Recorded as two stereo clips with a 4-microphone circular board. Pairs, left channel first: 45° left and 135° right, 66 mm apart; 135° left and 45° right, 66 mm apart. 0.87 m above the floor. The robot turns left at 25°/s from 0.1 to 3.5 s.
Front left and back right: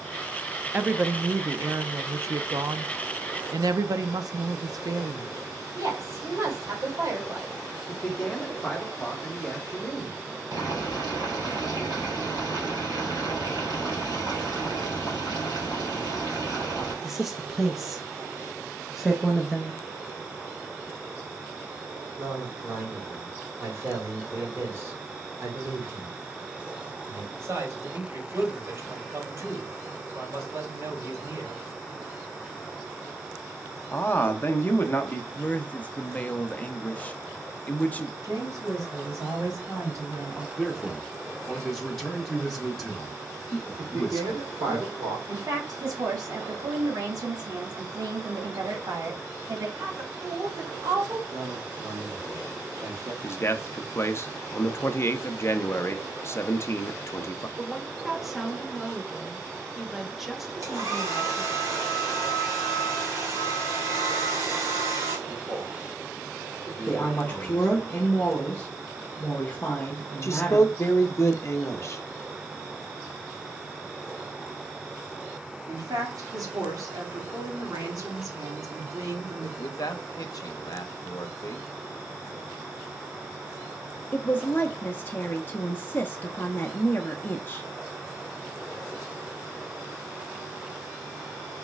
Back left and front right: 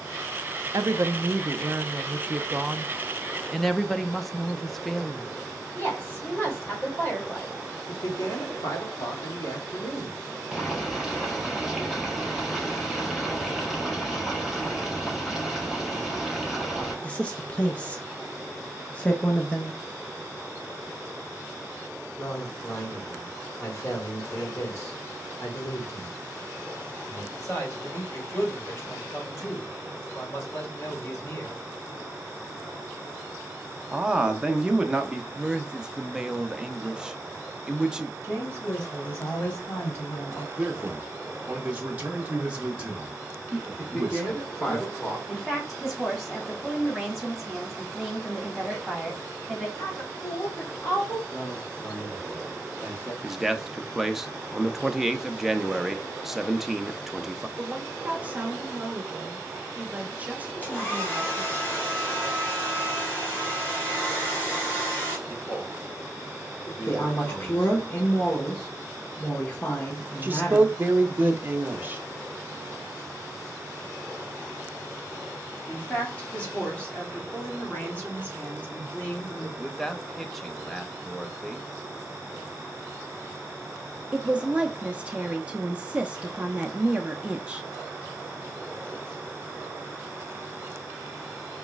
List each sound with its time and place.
0.7 s a woman speaking: 70° right, 0.5 m; by 5.3 s 140° right, 0.5 m
5.7 s a woman speaking: 175° right, 3.5 m
7.9 s a man speaking: 120° left, 1.5 m
10.5 s boiling: 135° right, 3.5 m
17.0 s a woman speaking: 150° left, 0.6 m
22.2 s a man speaking: 175° left, 2.5 m
27.3 s a man speaking: 175° right, 3.5 m
33.9 s a man speaking: 20° left, 0.7 m
35.4 s a man speaking: 15° left, 0.5 m
38.2 s a woman speaking: 175° right, 4 m
40.6 s a man speaking: 30° right, 0.8 m
43.8 s a man speaking: 155° right, 3 m
45.3 s a woman speaking: 140° right, 2.5 m
49.8 s a woman speaking: straight behind, 3 m
51.3 s a man speaking: 160° right, 2 m
53.2 s a man speaking: 40° left, 0.5 m
57.6 s a woman speaking: 55° right, 0.9 m
60.6 s a hair dryer: 160° right, 2.5 m
65.3 s a man speaking: 175° right, 2 m
66.9 s a woman speaking: 90° left, 1.1 m
70.2 s a woman speaking: 10° left, 0.7 m
75.7 s a woman speaking: 160° right, 2 m
79.6 s a man speaking: 50° left, 0.8 m
84.1 s a woman speaking: 15° left, 0.6 m